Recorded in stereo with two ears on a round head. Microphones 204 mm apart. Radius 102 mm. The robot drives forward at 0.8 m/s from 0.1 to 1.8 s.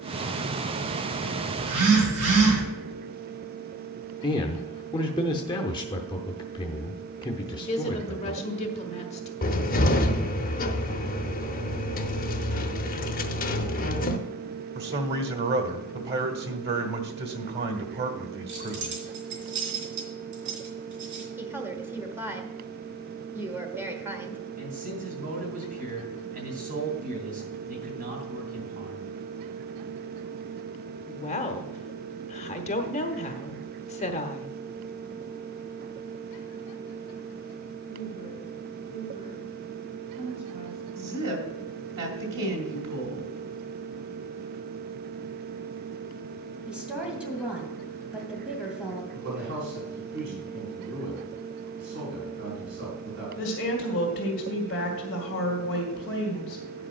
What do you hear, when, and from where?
1.6 s a phone buzzing: 75° right (ahead or behind), 5 m
4.2 s a man speaking: 20° left (ahead or behind), 0.8 m
7.4 s a woman speaking: 30° left (ahead or behind), 1.5 m
9.4 s a cupboard door: 40° left (ahead or behind), 0.9 m
14.8 s a man speaking: 45° right (ahead or behind), 1.3 m
18.5 s keys jangling: 55° right (ahead or behind), 3 m
21.4 s a woman speaking: 10° right (ahead or behind), 1.3 m
24.6 s a man speaking: 40° right (ahead or behind), 3 m
31.1 s a woman speaking: 30° left (ahead or behind), 0.9 m
37.9 s a woman speaking: 30° right (ahead or behind), 4 m
40.9 s a woman speaking: 60° right (ahead or behind), 2.5 m
46.7 s a woman speaking: 5° right (ahead or behind), 2 m
49.1 s a man speaking: 55° right (ahead or behind), 4 m
53.4 s a woman speaking: 45° left (ahead or behind), 2.5 m